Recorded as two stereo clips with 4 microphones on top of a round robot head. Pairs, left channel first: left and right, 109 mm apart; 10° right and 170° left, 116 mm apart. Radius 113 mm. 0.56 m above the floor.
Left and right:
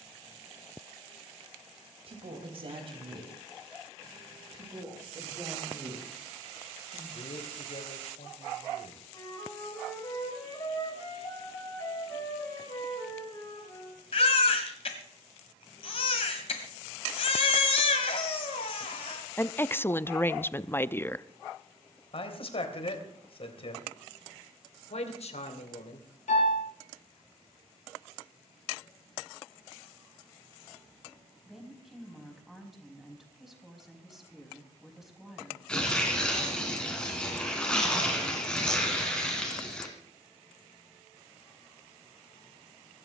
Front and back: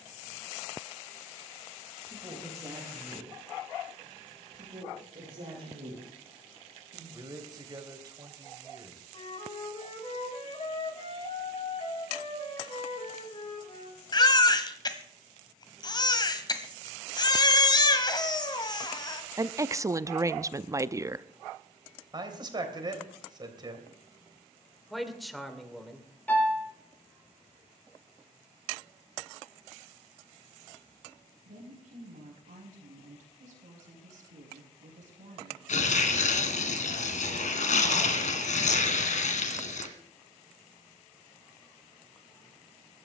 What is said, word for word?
People exaggerate. People exaggerate. We lived together twenty years. An excellent arrangement, my dear. I suspected it, said Tim. Quite a charming woman. Then King Mark armed him and took his horse and his spear with the squire.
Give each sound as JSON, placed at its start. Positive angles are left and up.
{"t": 2.1, "sound": "a woman speaking", "azimuth_deg": -120, "distance_m": 4.0}
{"t": 7.1, "sound": "a man speaking", "azimuth_deg": 115, "distance_m": 2.5}
{"t": 9.1, "sound": "a flute", "azimuth_deg": 30, "distance_m": 7.0}
{"t": 14.1, "sound": "a baby crying", "azimuth_deg": 45, "distance_m": 1.5}
{"t": 19.4, "sound": "a woman speaking", "azimuth_deg": 140, "distance_m": 0.6}
{"t": 22.1, "sound": "a man speaking", "azimuth_deg": 120, "distance_m": 3.0}
{"t": 24.9, "sound": "a man speaking", "azimuth_deg": 80, "distance_m": 2.5}
{"t": 26.3, "sound": "a piano", "azimuth_deg": 70, "distance_m": 6.5}
{"t": 31.4, "sound": "a woman speaking", "azimuth_deg": 180, "distance_m": 5.0}
{"t": 35.7, "sound": "tearing paper", "azimuth_deg": 5, "distance_m": 2.5}